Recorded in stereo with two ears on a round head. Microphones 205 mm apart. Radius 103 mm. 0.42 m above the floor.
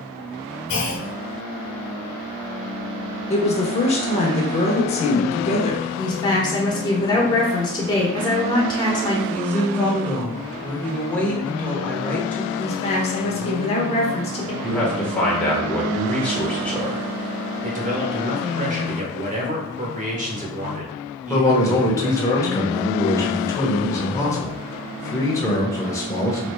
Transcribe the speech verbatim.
It was the first time the girl had seen them together. These facts I must give without reference to date, as I will not tax my... He is in Valdo, where he will wait until I write to... These facts I must give without reference to date. You have to find out what your resources are. They developed enough pressure to get whatever appropriations it wanted. But while there's only two terms coming out, the relation between them is impossible. Three terms are the smallest and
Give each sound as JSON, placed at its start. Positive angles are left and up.
{"t": 0.7, "sound": "a clunk", "side_deg": 65, "distance_m": 1.2}
{"t": 3.3, "sound": "a woman speaking", "side_deg": 30, "distance_m": 0.9}
{"t": 6.0, "sound": "a woman speaking", "side_deg": 20, "distance_m": 1.1}
{"t": 9.3, "sound": "a woman speaking", "side_deg": 5, "distance_m": 1.0}
{"t": 12.6, "sound": "a woman speaking", "side_deg": 25, "distance_m": 1.0}
{"t": 14.6, "sound": "a man speaking", "side_deg": 5, "distance_m": 1.1}
{"t": 17.6, "sound": "a man speaking", "side_deg": -35, "distance_m": 1.0}
{"t": 21.3, "sound": "a man speaking", "side_deg": 15, "distance_m": 1.0}